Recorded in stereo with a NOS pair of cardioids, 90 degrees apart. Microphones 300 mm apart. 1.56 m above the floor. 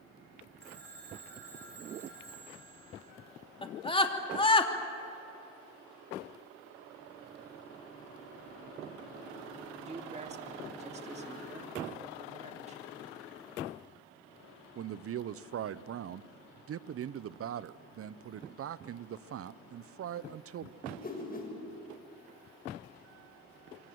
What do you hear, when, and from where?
0.6 s a phone ringing: 35° right, 6 m
3.6 s a scream: 15° left, 3 m
9.9 s a man speaking: 20° right, 2.5 m
14.8 s a man speaking: 50° right, 0.8 m
20.8 s a whoosh: 30° left, 6.5 m